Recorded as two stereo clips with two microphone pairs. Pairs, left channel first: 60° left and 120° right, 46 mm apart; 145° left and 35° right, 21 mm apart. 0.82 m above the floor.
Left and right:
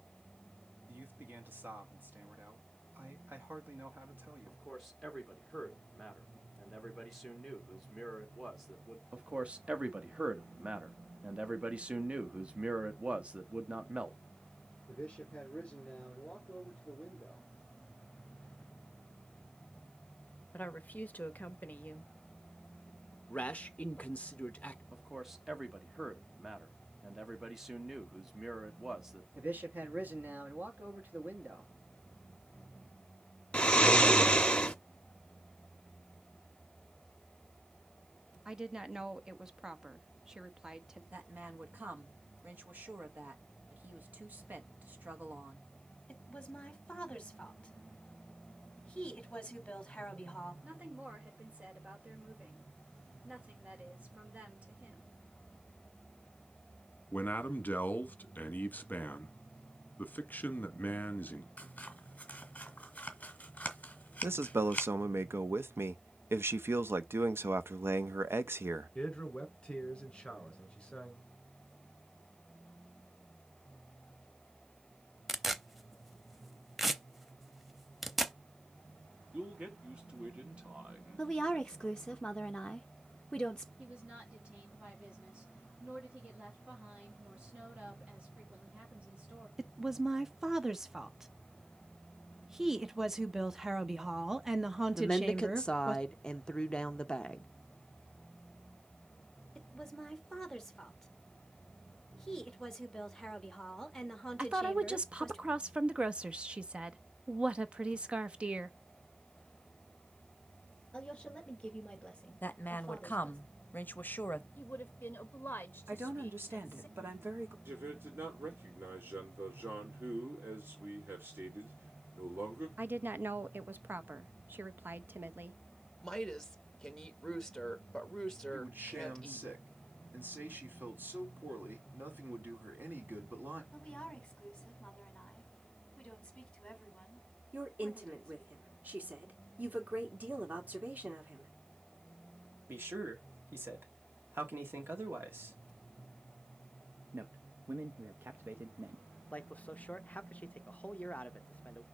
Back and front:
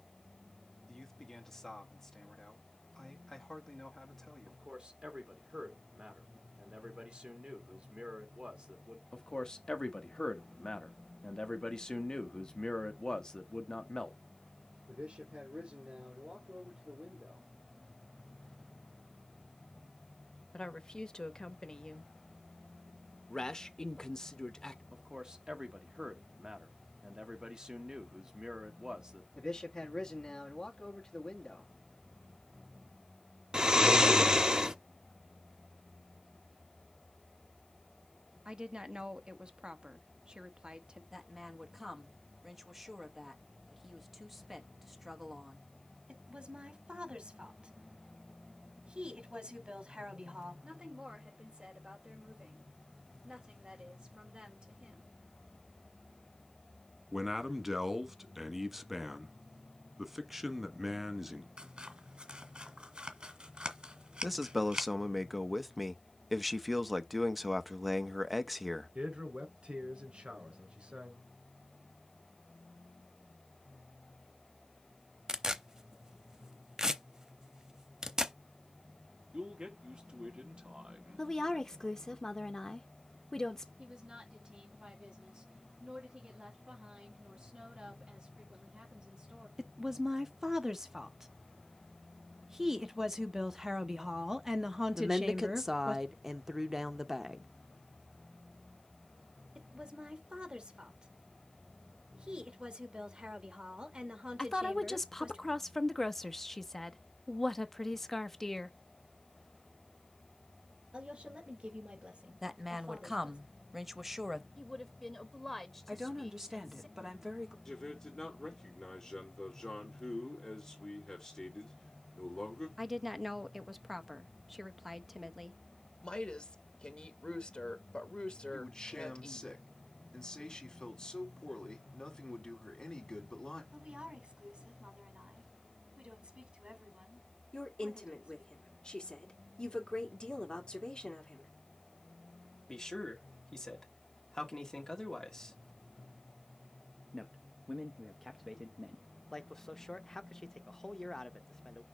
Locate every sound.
0.9 s a man speaking: 145° right, 1.7 m
4.5 s a man speaking: 30° right, 2 m
9.1 s a man speaking: 175° right, 1.0 m
14.9 s a man speaking: 5° right, 2.5 m
20.5 s a woman speaking: 105° left, 0.6 m
23.3 s a man speaking: 105° left, 0.6 m
24.9 s a man speaking: 40° right, 1.3 m
29.4 s a man speaking: 160° right, 1.6 m
33.5 s snoring: 5° right, 0.7 m
38.5 s a woman speaking: 45° right, 0.9 m
41.1 s a woman speaking: 105° right, 1.2 m
46.1 s a woman speaking: 10° right, 2 m
50.6 s a woman speaking: 60° right, 2.5 m
57.1 s a man speaking: 40° left, 1.1 m
61.6 s scissors: straight ahead, 1.7 m
64.2 s a man speaking: 115° right, 0.6 m
69.0 s a man speaking: 10° right, 3 m
75.3 s tearing paper: 35° right, 0.7 m
79.3 s a man speaking: 55° right, 1.5 m
81.2 s a woman speaking: 120° left, 0.7 m
83.8 s a woman speaking: 55° right, 2 m
89.6 s a woman speaking: 55° right, 0.8 m
95.0 s a woman speaking: 15° left, 0.7 m
99.5 s a woman speaking: 20° right, 1.6 m
104.4 s a woman speaking: 150° right, 0.7 m
110.9 s a woman speaking: 10° right, 3.5 m
112.4 s a woman speaking: 45° left, 0.8 m
114.6 s a woman speaking: 70° left, 0.7 m
115.9 s a woman speaking: 90° right, 2.0 m
117.7 s a man speaking: 150° right, 2.5 m
122.8 s a woman speaking: 110° right, 0.7 m
126.0 s a woman speaking: 140° left, 0.9 m
128.5 s a man speaking: 155° right, 2.5 m
133.7 s a woman speaking: 15° right, 3 m
137.5 s a woman speaking: 170° right, 2.0 m
142.7 s a man speaking: 150° right, 1.6 m
147.1 s a man speaking: 120° right, 0.7 m
149.3 s a man speaking: 95° left, 0.5 m